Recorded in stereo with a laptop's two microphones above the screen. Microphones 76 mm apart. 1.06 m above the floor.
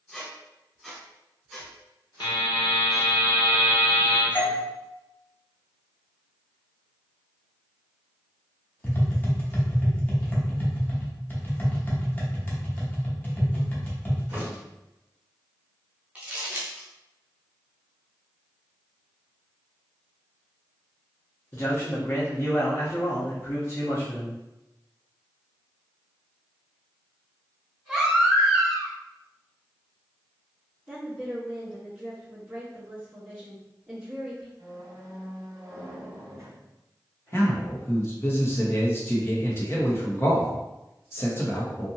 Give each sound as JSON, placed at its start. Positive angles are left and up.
{"t": 0.1, "sound": "a squeak", "side_deg": 0, "distance_m": 1.2}
{"t": 2.2, "sound": "a buzzer", "side_deg": 75, "distance_m": 1.0}
{"t": 4.3, "sound": "a doorbell", "side_deg": 20, "distance_m": 0.6}
{"t": 8.8, "sound": "tapping", "side_deg": 25, "distance_m": 0.6}
{"t": 14.3, "sound": "a crack", "side_deg": -20, "distance_m": 1.0}
{"t": 16.1, "sound": "crumpling", "side_deg": -20, "distance_m": 0.7}
{"t": 21.5, "sound": "a man speaking", "side_deg": 30, "distance_m": 0.7}
{"t": 27.9, "sound": "a baby crying", "side_deg": -5, "distance_m": 0.9}
{"t": 30.9, "sound": "a woman speaking", "side_deg": -10, "distance_m": 1.0}
{"t": 34.6, "sound": "a squeak", "side_deg": -40, "distance_m": 1.2}
{"t": 37.3, "sound": "a man speaking", "side_deg": 30, "distance_m": 1.0}